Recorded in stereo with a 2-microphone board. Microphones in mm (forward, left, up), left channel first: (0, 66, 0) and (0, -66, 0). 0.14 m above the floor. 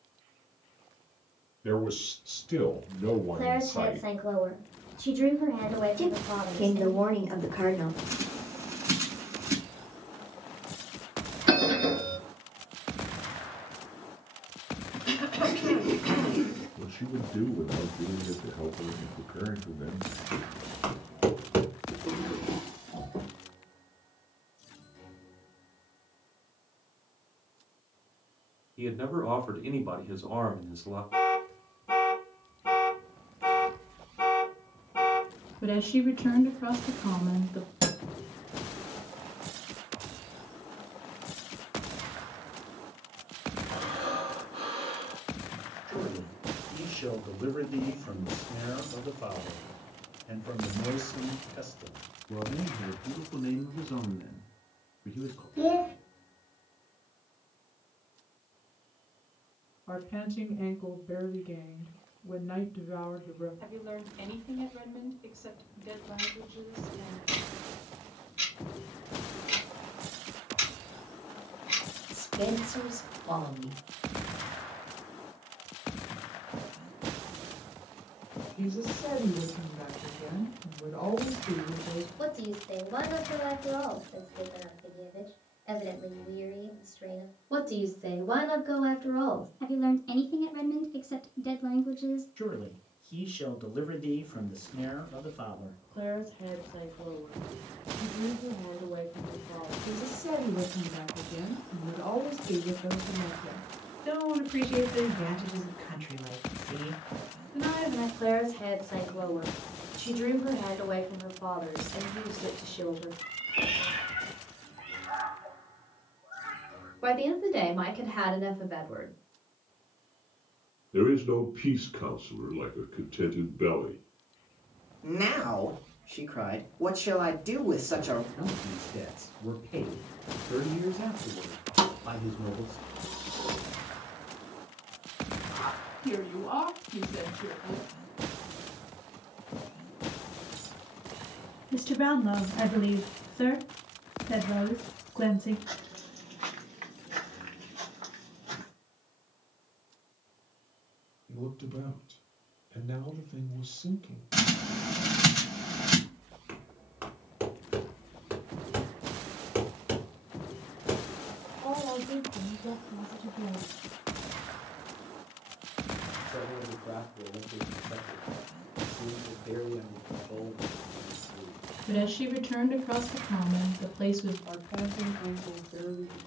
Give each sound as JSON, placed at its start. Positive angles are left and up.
{"t": 1.6, "sound": "a man speaking", "side_deg": -10, "distance_m": 1.7}
{"t": 3.4, "sound": "a woman speaking", "side_deg": -25, "distance_m": 1.2}
{"t": 6.0, "sound": "a woman speaking", "side_deg": -20, "distance_m": 1.1}
{"t": 8.1, "sound": "a bird", "side_deg": -25, "distance_m": 0.7}
{"t": 11.5, "sound": "a bell", "side_deg": -35, "distance_m": 0.6}
{"t": 14.9, "sound": "throat clearing", "side_deg": 5, "distance_m": 1.1}
{"t": 16.8, "sound": "a man speaking", "side_deg": 20, "distance_m": 1.6}
{"t": 20.3, "sound": "knocking", "side_deg": -15, "distance_m": 0.8}
{"t": 21.9, "sound": "a drawer", "side_deg": -45, "distance_m": 1.2}
{"t": 28.8, "sound": "a man speaking", "side_deg": -20, "distance_m": 1.1}
{"t": 31.1, "sound": "an alarm", "side_deg": 20, "distance_m": 1.1}
{"t": 35.6, "sound": "a woman speaking", "side_deg": 20, "distance_m": 1.2}
{"t": 37.8, "sound": "breaking glass", "side_deg": -40, "distance_m": 1.4}
{"t": 43.7, "sound": "breathing", "side_deg": -55, "distance_m": 1.7}
{"t": 45.9, "sound": "a man speaking", "side_deg": -25, "distance_m": 1.4}
{"t": 52.3, "sound": "a man speaking", "side_deg": 15, "distance_m": 1.2}
{"t": 55.6, "sound": "a child speaking", "side_deg": -15, "distance_m": 0.7}
{"t": 59.9, "sound": "a woman speaking", "side_deg": 20, "distance_m": 1.3}
{"t": 63.6, "sound": "a woman speaking", "side_deg": -25, "distance_m": 1.4}
{"t": 66.2, "sound": "ticking", "side_deg": -20, "distance_m": 1.6}
{"t": 72.1, "sound": "a woman speaking", "side_deg": -50, "distance_m": 2.0}
{"t": 78.6, "sound": "a woman speaking", "side_deg": -10, "distance_m": 1.3}
{"t": 82.2, "sound": "a woman speaking", "side_deg": -30, "distance_m": 1.8}
{"t": 87.5, "sound": "a woman speaking", "side_deg": -30, "distance_m": 1.4}
{"t": 89.6, "sound": "a woman speaking", "side_deg": 25, "distance_m": 1.1}
{"t": 92.4, "sound": "a man speaking", "side_deg": 10, "distance_m": 1.0}
{"t": 95.9, "sound": "a woman speaking", "side_deg": -45, "distance_m": 1.7}
{"t": 99.8, "sound": "a woman speaking", "side_deg": -10, "distance_m": 1.2}
{"t": 104.0, "sound": "a woman speaking", "side_deg": 0, "distance_m": 1.7}
{"t": 108.2, "sound": "a woman speaking", "side_deg": 5, "distance_m": 1.4}
{"t": 113.2, "sound": "a cat meowing", "side_deg": -50, "distance_m": 0.7}
{"t": 117.0, "sound": "a woman speaking", "side_deg": -5, "distance_m": 1.3}
{"t": 120.9, "sound": "a man speaking", "side_deg": -45, "distance_m": 2.0}
{"t": 125.0, "sound": "a man speaking", "side_deg": -20, "distance_m": 1.1}
{"t": 128.4, "sound": "a man speaking", "side_deg": -20, "distance_m": 1.1}
{"t": 131.8, "sound": "a thud", "side_deg": -45, "distance_m": 0.8}
{"t": 135.5, "sound": "a woman speaking", "side_deg": 20, "distance_m": 1.3}
{"t": 141.7, "sound": "a woman speaking", "side_deg": 15, "distance_m": 1.1}
{"t": 145.7, "sound": "footsteps", "side_deg": -30, "distance_m": 0.7}
{"t": 151.3, "sound": "a man speaking", "side_deg": -45, "distance_m": 1.6}
{"t": 154.3, "sound": "a bird", "side_deg": 5, "distance_m": 1.0}
{"t": 156.5, "sound": "knocking", "side_deg": -15, "distance_m": 1.0}
{"t": 161.6, "sound": "a woman speaking", "side_deg": -40, "distance_m": 1.8}
{"t": 166.3, "sound": "a man speaking", "side_deg": -15, "distance_m": 1.6}
{"t": 171.9, "sound": "a woman speaking", "side_deg": 0, "distance_m": 1.7}
{"t": 174.4, "sound": "a woman speaking", "side_deg": -50, "distance_m": 1.9}